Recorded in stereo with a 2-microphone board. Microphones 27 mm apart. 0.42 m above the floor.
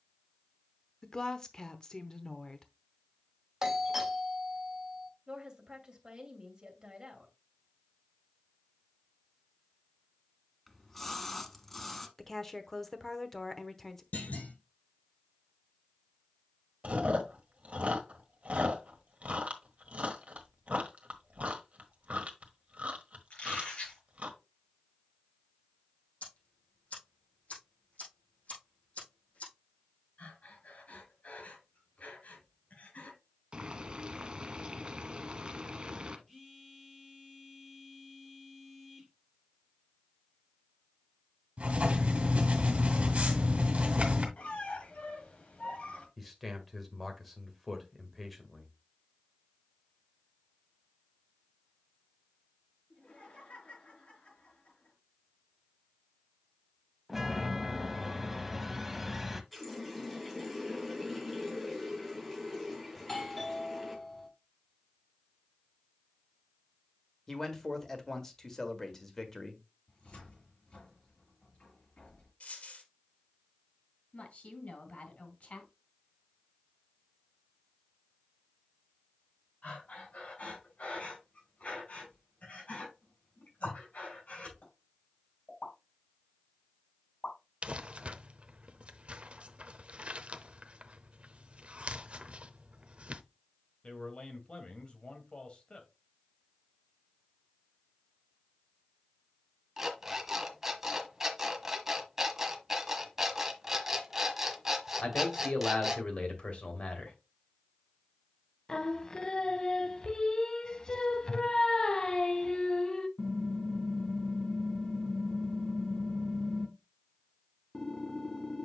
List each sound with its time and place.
1.0 s a woman speaking: 20° left (ahead or behind), 0.8 m
3.6 s a doorbell: 25° right (ahead or behind), 1.3 m
5.3 s a woman speaking: 25° right (ahead or behind), 2 m
10.7 s a splash: 10° left (ahead or behind), 1.1 m
12.2 s a woman speaking: 5° left (ahead or behind), 0.9 m
14.1 s a clunk: 75° left (ahead or behind), 3.5 m
16.8 s chewing: 60° right (ahead or behind), 1.4 m
23.3 s a squeak: 50° left (ahead or behind), 5.5 m
26.2 s ticking: 65° left (ahead or behind), 5 m
30.2 s breathing: 70° left (ahead or behind), 3.5 m
33.5 s boiling: 35° right (ahead or behind), 1.0 m
36.3 s a phone buzzing: 10° left (ahead or behind), 4 m
41.6 s writing: 50° right (ahead or behind), 2 m
44.4 s a squeak: 60° left (ahead or behind), 2 m
46.2 s a man speaking: centre (ahead or behind), 1.4 m
52.9 s laughter: 55° left (ahead or behind), 5.5 m
57.1 s a chime: 10° right (ahead or behind), 0.9 m
59.5 s a running tap: 5° left (ahead or behind), 2 m
63.0 s a doorbell: 5° left (ahead or behind), 1.5 m
67.3 s a man speaking: 15° left (ahead or behind), 1.6 m
69.9 s a cupboard door: 45° left (ahead or behind), 6 m
72.4 s a dropped coin: 65° left (ahead or behind), 2.5 m
74.1 s a woman speaking: 55° left (ahead or behind), 2.5 m
79.6 s breathing: 65° left (ahead or behind), 5 m
83.6 s a pop: 65° left (ahead or behind), 3.5 m
87.6 s crumpling: 50° right (ahead or behind), 0.7 m
93.8 s a man speaking: 40° left (ahead or behind), 1.9 m
99.8 s an alarm clock: 15° right (ahead or behind), 1.3 m
105.0 s a man speaking: 50° left (ahead or behind), 2 m
108.7 s singing: 30° left (ahead or behind), 0.5 m
113.2 s typing on a keyboard: 20° left (ahead or behind), 2 m